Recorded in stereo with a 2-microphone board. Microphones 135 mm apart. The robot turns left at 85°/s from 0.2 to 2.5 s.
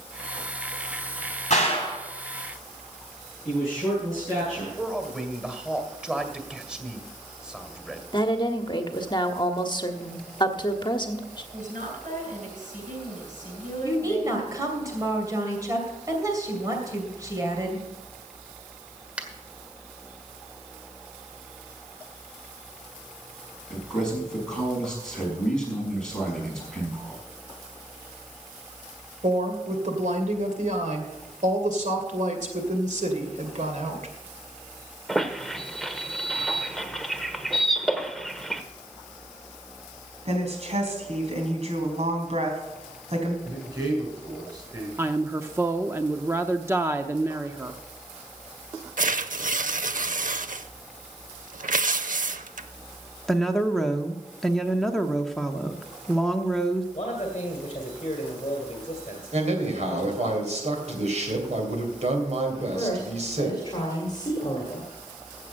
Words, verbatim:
He was short in stature. For a wing the hawk tried to catch me, sounds red. That at any rate was now almost certain, up to the present. Is not that an exceedingly singular... You need not come tomorrow, Johnny Chuck, unless you want to, she added. At present, the colonists had reason on their side against Penhall. For, with the blinding of the eye, all the soft lights within the city had gone out. Then his chest heaved and he drew a long breath, like a... I am her foe and would rather die than marry her. Another row, and yet another row followed. Long rows. One of the things which has appeared in the world of existence. And anyhow, if I had stuck to the ship, I would have done my best to be safe. Trying sea organ.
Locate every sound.
1.5 s a gunshot: 65° left, 3 m; by 2.0 s 25° left, 3 m
3.5 s a man speaking: centre (ahead or behind), 7.5 m
4.8 s a man speaking: 5° right (ahead or behind), 1.9 m
8.1 s a woman speaking: 35° left (ahead or behind), 1.2 m
11.5 s a woman speaking: 70° right (ahead or behind), 8 m
13.8 s a woman speaking: 25° right (ahead or behind), 2.5 m
19.2 s a finger snap: 10° right (ahead or behind), 1.6 m
23.7 s a man speaking: 5° left (ahead or behind), 5.5 m
29.2 s a woman speaking: 65° right (ahead or behind), 2.5 m
35.1 s a squeak: centre (ahead or behind), 0.9 m
40.2 s a woman speaking: 50° right (ahead or behind), 3.5 m
43.5 s a man speaking: 30° right (ahead or behind), 5 m
45.0 s a woman speaking: 20° right (ahead or behind), 0.6 m
49.0 s tearing paper: 75° right (ahead or behind), 0.6 m
53.3 s a woman speaking: centre (ahead or behind), 0.9 m
56.9 s a man speaking: 40° left (ahead or behind), 2 m
59.3 s a man speaking: 55° right (ahead or behind), 3 m
62.5 s a woman speaking: 35° left (ahead or behind), 2.5 m